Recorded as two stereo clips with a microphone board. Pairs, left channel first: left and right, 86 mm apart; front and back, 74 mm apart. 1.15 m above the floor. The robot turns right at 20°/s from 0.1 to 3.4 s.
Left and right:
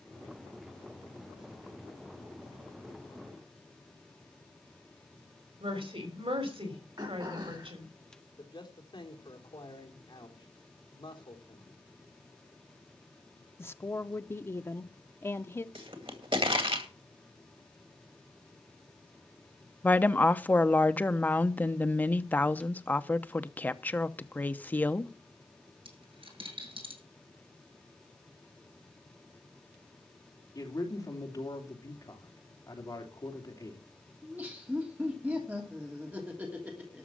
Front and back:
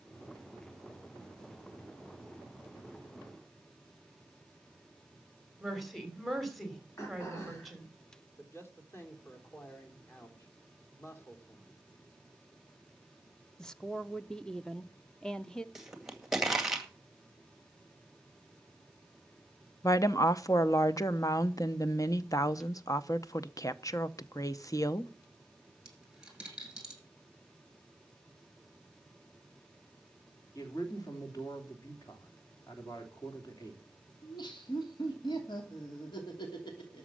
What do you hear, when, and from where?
5.6 s a woman speaking: 90° right, 3 m
7.0 s throat clearing: 55° right, 4 m
8.4 s a man speaking: 55° left, 3 m
13.6 s a woman speaking: 70° left, 0.6 m
15.8 s a pop: 95° right, 2 m
19.8 s a woman speaking: 25° left, 0.7 m
25.9 s a dropped coin: 100° right, 6.5 m
30.6 s a man speaking: 40° left, 3 m
34.2 s laughter: 20° right, 3 m